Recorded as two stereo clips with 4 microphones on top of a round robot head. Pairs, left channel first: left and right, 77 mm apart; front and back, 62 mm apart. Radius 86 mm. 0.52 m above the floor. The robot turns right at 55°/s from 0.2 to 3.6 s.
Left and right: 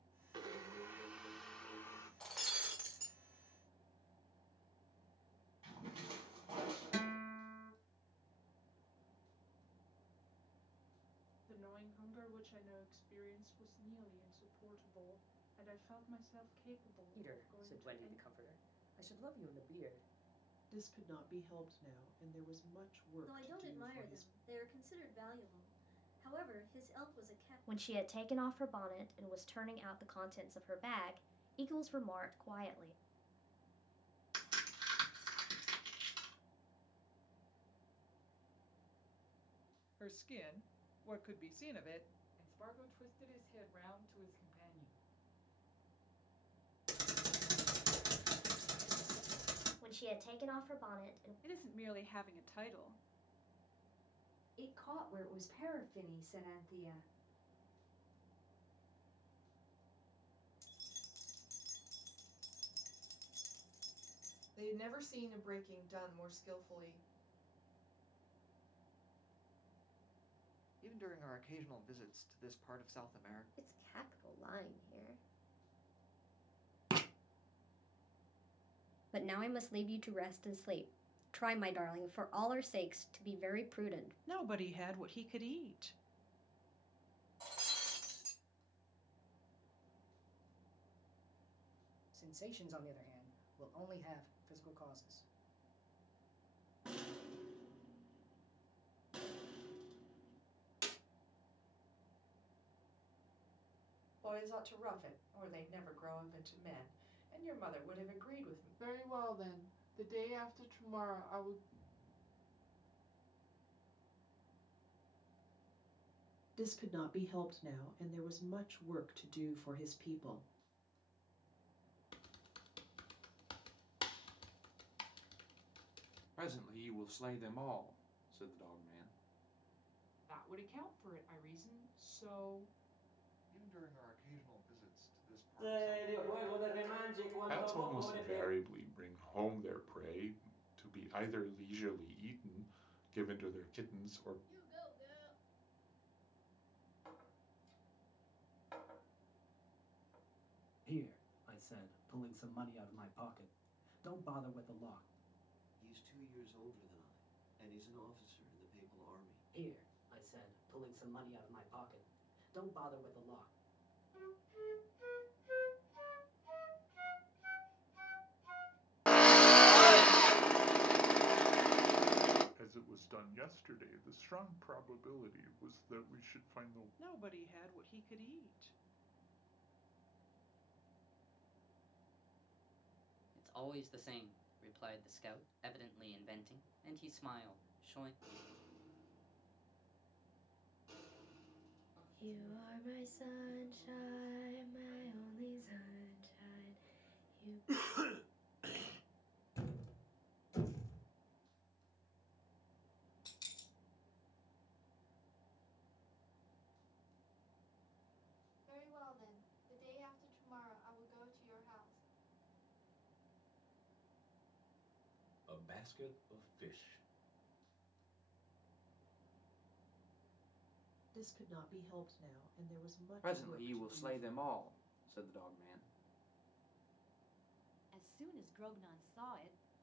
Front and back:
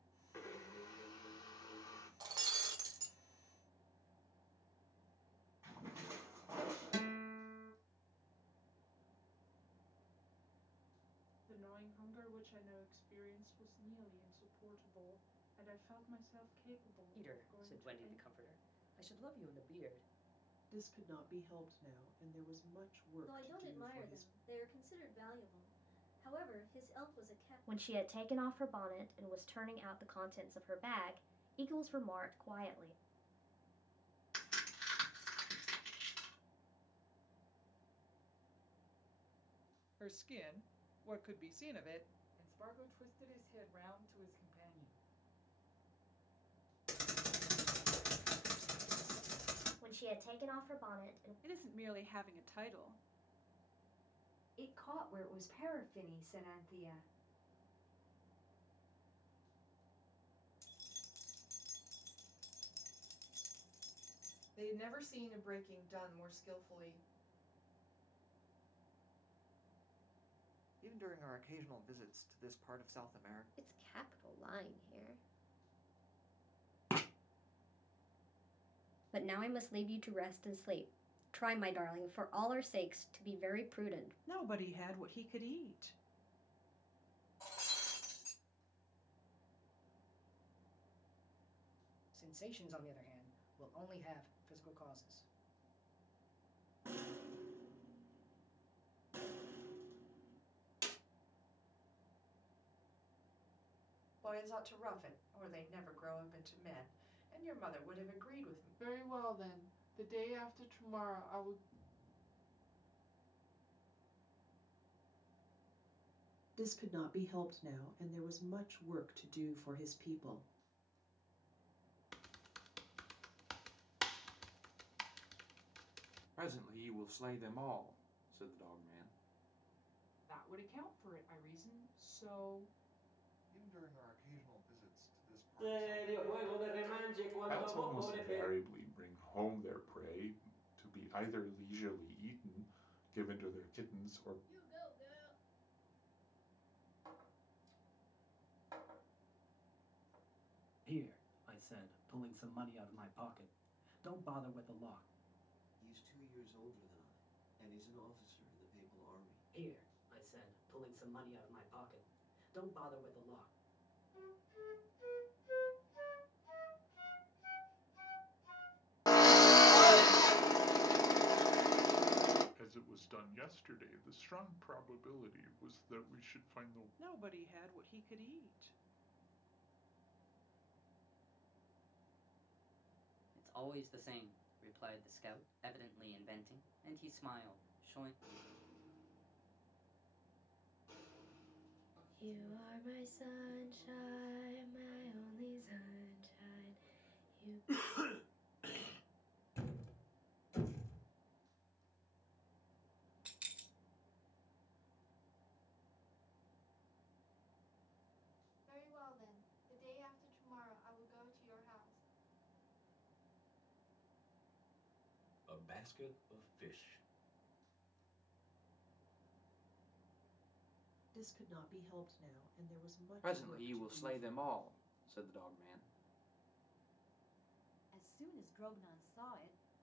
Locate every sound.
0.3 s a blender: 60° right, 0.5 m; by 2.1 s 40° left, 0.5 m
2.2 s breaking glass: 170° left, 0.5 m; by 3.1 s 140° right, 0.5 m
5.6 s a splash: 115° right, 0.6 m
6.9 s a guitar: 160° right, 1.5 m
11.5 s a woman speaking: 165° right, 1.1 m
17.1 s a man speaking: 105° right, 0.8 m
20.7 s a woman speaking: 160° right, 0.8 m
23.3 s a woman speaking: 40° right, 1.6 m
27.7 s a woman speaking: 175° right, 0.7 m
34.3 s a crack: 75° right, 2 m
40.0 s a woman speaking: 135° left, 0.7 m
42.4 s a man speaking: 160° left, 0.9 m
46.9 s typing on a keyboard: 75° right, 1.5 m
49.8 s a woman speaking: 165° right, 1.4 m
51.4 s a woman speaking: 145° left, 0.7 m
54.6 s a woman speaking: 80° right, 1.9 m
60.6 s keys jangling: 40° left, 0.9 m
64.6 s a woman speaking: 65° right, 2.5 m
70.8 s a man speaking: 155° left, 0.8 m
73.6 s a woman speaking: 65° left, 0.9 m
76.9 s writing: 70° right, 0.5 m
79.1 s a woman speaking: 150° right, 0.7 m
84.3 s a woman speaking: 15° right, 0.8 m
87.4 s breaking glass: 60° right, 2 m
92.1 s a man speaking: 75° right, 1.1 m
96.8 s a rattle: 165° right, 0.5 m
100.8 s a snare drum: 145° right, 1.1 m
104.2 s a woman speaking: 85° right, 2.5 m
108.8 s a woman speaking: 80° right, 1.3 m
111.7 s an explosion: 85° right, 1.2 m
116.6 s a woman speaking: 165° right, 1.0 m
122.1 s typing on a keyboard: 85° left, 0.5 m
126.4 s a man speaking: 165° left, 0.8 m
130.2 s a woman speaking: 20° right, 1.9 m
133.5 s a man speaking: 160° right, 1.8 m
135.6 s laughter: 110° right, 1.7 m
137.5 s a man speaking: 10° right, 1.3 m
144.5 s a child speaking: 65° right, 1.7 m
147.1 s a clink: 170° right, 1.3 m
150.9 s a man speaking: 135° left, 1.1 m
155.8 s a man speaking: 25° right, 2 m
159.5 s a man speaking: 75° right, 2.5 m
164.1 s a flute: 25° right, 1.9 m
169.1 s a drill: 15° left, 0.6 m
172.6 s a man speaking: 85° right, 0.8 m
177.0 s a woman speaking: 145° left, 0.7 m
183.3 s a man speaking: 165° right, 0.9 m
188.2 s a rattle: 50° right, 2 m
192.0 s singing: 140° right, 1.0 m
197.7 s a cough: 45° right, 1.0 m
199.6 s a thud: 40° left, 0.7 m
203.2 s keys jangling: 110° left, 0.7 m
208.7 s a woman speaking: 75° right, 2.5 m
215.5 s a man speaking: 95° right, 2 m
221.1 s a woman speaking: 95° right, 2 m
223.2 s a man speaking: 50° left, 0.8 m
227.9 s a woman speaking: 20° right, 1.0 m